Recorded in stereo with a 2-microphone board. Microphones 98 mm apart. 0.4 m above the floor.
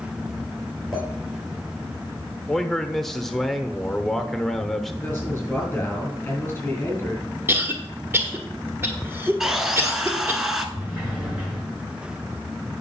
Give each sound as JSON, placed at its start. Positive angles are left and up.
{"t": 0.9, "sound": "a clink", "side_deg": -5, "distance_m": 5.5}
{"t": 2.5, "sound": "a man speaking", "side_deg": 5, "distance_m": 0.8}
{"t": 5.0, "sound": "a man speaking", "side_deg": 20, "distance_m": 4.5}
{"t": 7.5, "sound": "a cough", "side_deg": -20, "distance_m": 1.5}
{"t": 9.4, "sound": "sawing", "side_deg": -5, "distance_m": 1.0}
{"t": 10.8, "sound": "a sliding door", "side_deg": -10, "distance_m": 5.5}